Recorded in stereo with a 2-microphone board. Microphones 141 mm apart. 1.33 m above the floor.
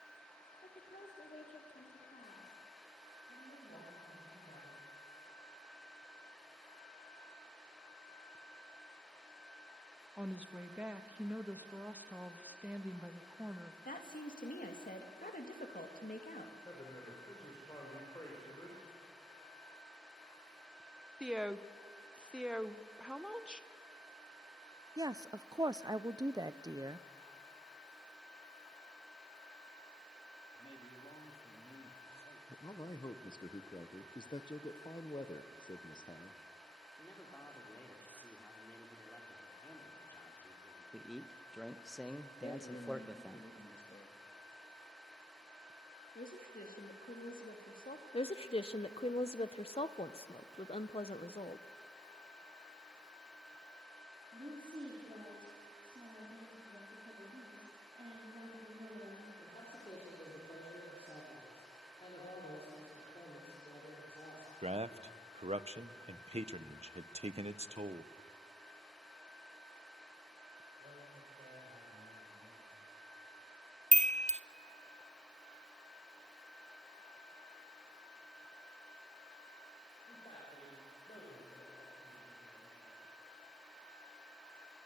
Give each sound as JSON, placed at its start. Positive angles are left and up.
{"t": 0.6, "sound": "a woman speaking", "side_deg": 55, "distance_m": 3.0}
{"t": 3.3, "sound": "a woman speaking", "side_deg": 75, "distance_m": 9.0}
{"t": 10.2, "sound": "a woman speaking", "side_deg": -10, "distance_m": 1.2}
{"t": 13.8, "sound": "a woman speaking", "side_deg": 75, "distance_m": 2.5}
{"t": 16.6, "sound": "a man speaking", "side_deg": 30, "distance_m": 4.0}
{"t": 21.2, "sound": "a woman speaking", "side_deg": -5, "distance_m": 0.9}
{"t": 25.0, "sound": "a woman speaking", "side_deg": -30, "distance_m": 0.5}
{"t": 30.6, "sound": "a man speaking", "side_deg": 45, "distance_m": 2.5}
{"t": 32.5, "sound": "a man speaking", "side_deg": 30, "distance_m": 1.0}
{"t": 37.0, "sound": "a man speaking", "side_deg": 15, "distance_m": 3.0}
{"t": 40.9, "sound": "a man speaking", "side_deg": 0, "distance_m": 1.0}
{"t": 42.4, "sound": "a man speaking", "side_deg": 40, "distance_m": 1.8}
{"t": 46.1, "sound": "a woman speaking", "side_deg": 80, "distance_m": 2.5}
{"t": 48.1, "sound": "a woman speaking", "side_deg": 45, "distance_m": 0.9}
{"t": 54.3, "sound": "a woman speaking", "side_deg": -35, "distance_m": 4.0}
{"t": 59.4, "sound": "a man speaking", "side_deg": 45, "distance_m": 4.5}
{"t": 64.6, "sound": "a man speaking", "side_deg": -45, "distance_m": 0.8}
{"t": 70.8, "sound": "a man speaking", "side_deg": -55, "distance_m": 4.5}
{"t": 73.9, "sound": "a chime", "side_deg": -55, "distance_m": 0.5}
{"t": 80.1, "sound": "a man speaking", "side_deg": 50, "distance_m": 6.5}